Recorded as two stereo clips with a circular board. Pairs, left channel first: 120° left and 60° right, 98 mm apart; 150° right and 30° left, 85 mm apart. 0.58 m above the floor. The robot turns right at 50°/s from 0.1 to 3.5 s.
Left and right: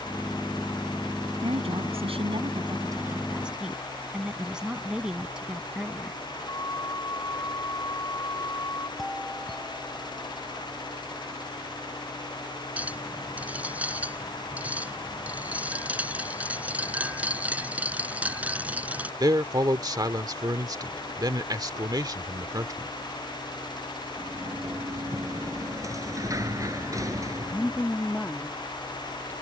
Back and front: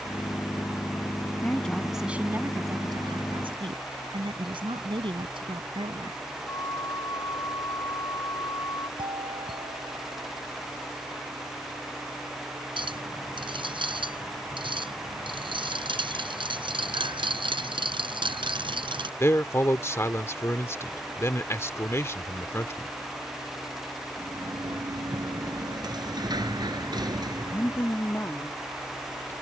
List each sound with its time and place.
1.4 s a woman speaking: 80° right; by 6.2 s 20° left
6.5 s a flute: 165° left
9.0 s a doorbell: 30° left
12.8 s a clink: 15° left
19.2 s a man speaking: 100° right
24.2 s a sliding door: 5° right
27.5 s a woman speaking: 175° left